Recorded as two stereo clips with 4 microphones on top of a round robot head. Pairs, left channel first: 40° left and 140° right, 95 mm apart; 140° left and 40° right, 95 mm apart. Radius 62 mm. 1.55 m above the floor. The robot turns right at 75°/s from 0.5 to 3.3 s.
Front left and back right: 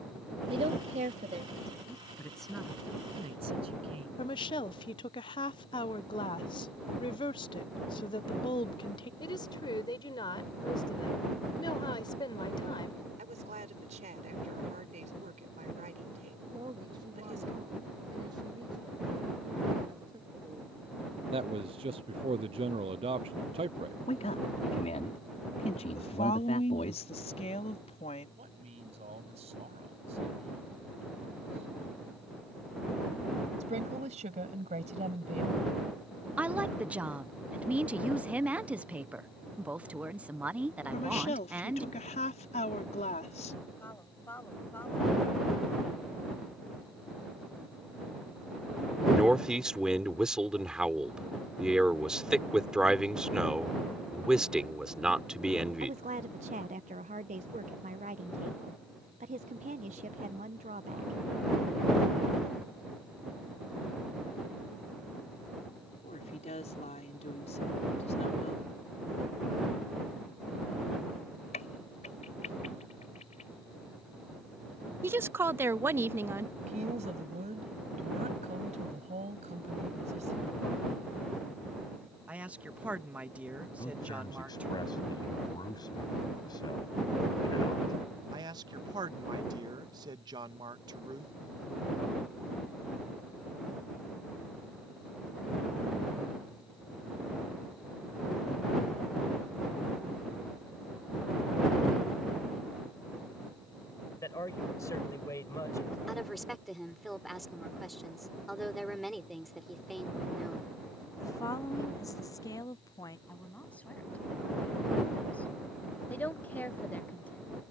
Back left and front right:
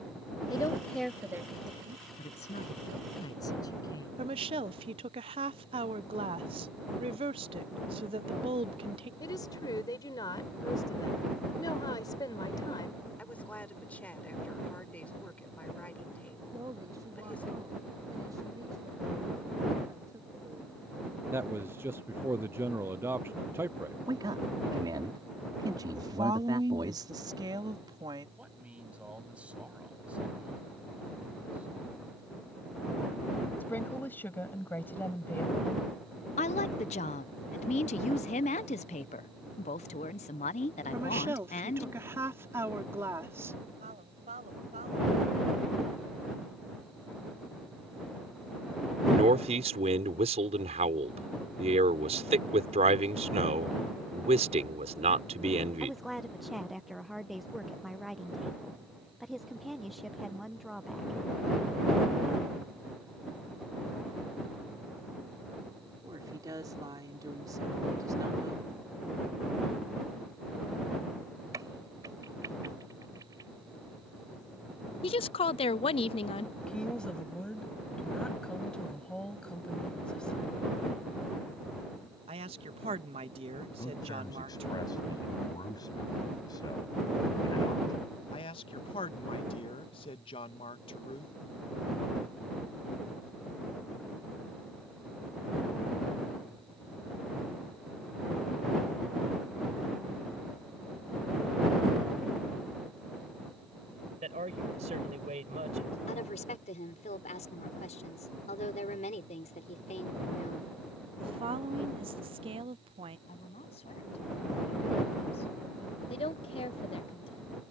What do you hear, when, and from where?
0.5 s a woman speaking: 175° right; by 2.0 s 60° right
2.2 s a woman speaking: 105° left; by 4.1 s 170° right
4.2 s a woman speaking: 5° right
9.2 s a woman speaking: 85° left
13.2 s a woman speaking: 145° right
16.5 s a woman speaking: 95° right
21.3 s a man speaking: 105° right
24.1 s a man speaking: 15° left
25.9 s a woman speaking: 10° left
28.4 s a man speaking: 120° right
33.6 s a woman speaking: 150° right
36.4 s a woman speaking: 145° left
40.9 s a woman speaking: 25° left
43.8 s a woman speaking: 30° right
49.1 s a man speaking: 55° right
55.8 s a woman speaking: 130° right
66.0 s a woman speaking: 15° left
71.5 s a crack: 20° left
75.0 s a woman speaking: 155° left
76.6 s a woman speaking: 140° right
82.3 s a man speaking: 65° right
83.8 s a man speaking: 90° left
88.3 s a man speaking: 170° left
104.2 s a man speaking: 20° right
106.1 s a woman speaking: 130° left
111.2 s a woman speaking: 15° right
113.3 s a woman speaking: 115° left
116.1 s a woman speaking: 115° left